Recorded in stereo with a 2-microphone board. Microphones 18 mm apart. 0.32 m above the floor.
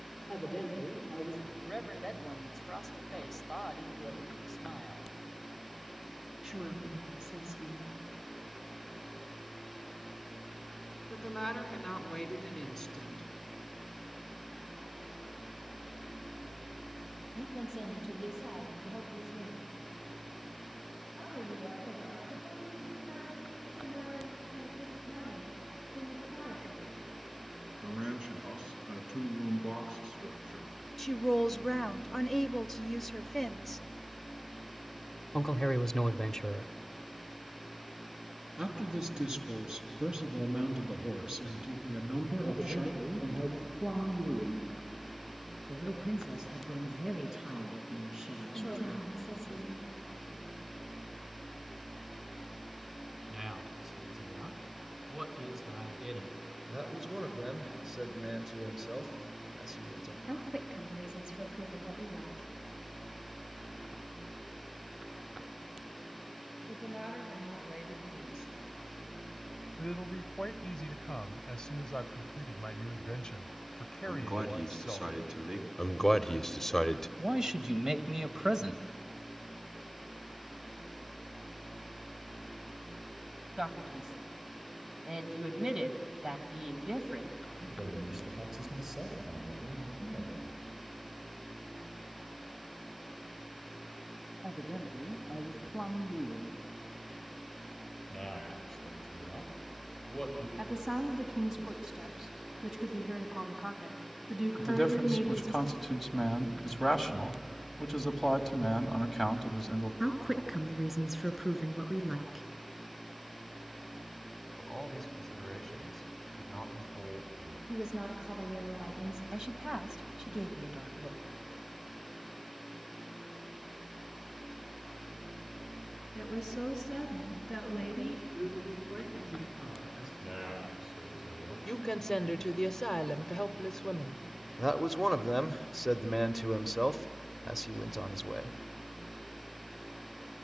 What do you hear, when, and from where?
0.3 s a man speaking: centre (ahead or behind), 7 m
1.6 s a man speaking: 5° left (ahead or behind), 1.6 m
6.4 s a woman speaking: 55° right (ahead or behind), 5 m
11.1 s a woman speaking: 5° left (ahead or behind), 3 m
17.4 s a woman speaking: 35° right (ahead or behind), 9.5 m
21.1 s a woman speaking: 75° right (ahead or behind), 7.5 m
27.8 s a man speaking: 65° right (ahead or behind), 4.5 m
31.0 s a woman speaking: centre (ahead or behind), 0.8 m
35.3 s a man speaking: 20° left (ahead or behind), 0.9 m
38.6 s a man speaking: 65° right (ahead or behind), 4.5 m
42.4 s a man speaking: 75° right (ahead or behind), 4.5 m
45.7 s a man speaking: 50° right (ahead or behind), 4 m
48.5 s a woman speaking: 10° right (ahead or behind), 10 m
53.3 s a man speaking: 25° right (ahead or behind), 3.5 m
56.7 s a man speaking: 35° right (ahead or behind), 4 m
60.3 s a woman speaking: 65° right (ahead or behind), 5.5 m
66.7 s a woman speaking: 40° right (ahead or behind), 6 m
69.8 s a man speaking: 35° left (ahead or behind), 1.1 m
74.0 s a man speaking: 50° right (ahead or behind), 2.5 m
75.8 s a man speaking: 20° left (ahead or behind), 1.0 m
77.2 s a man speaking: 45° right (ahead or behind), 1.2 m
83.6 s a man speaking: 45° right (ahead or behind), 2.5 m
87.6 s a man speaking: 35° right (ahead or behind), 6 m
94.4 s a man speaking: 25° right (ahead or behind), 1.9 m
98.1 s a man speaking: 10° left (ahead or behind), 9 m
100.6 s a woman speaking: 50° right (ahead or behind), 2.5 m
104.6 s a man speaking: 15° right (ahead or behind), 2.5 m
110.0 s a woman speaking: 15° right (ahead or behind), 3.5 m
114.6 s a man speaking: 10° left (ahead or behind), 2.5 m
117.7 s a woman speaking: 50° right (ahead or behind), 5 m
119.3 s a woman speaking: 50° right (ahead or behind), 2 m
126.2 s a woman speaking: 25° right (ahead or behind), 4.5 m
128.3 s a man speaking: 45° right (ahead or behind), 4.5 m
130.2 s a man speaking: 40° right (ahead or behind), 8.5 m
131.7 s a woman speaking: 20° left (ahead or behind), 0.9 m
134.6 s a man speaking: 5° right (ahead or behind), 1.0 m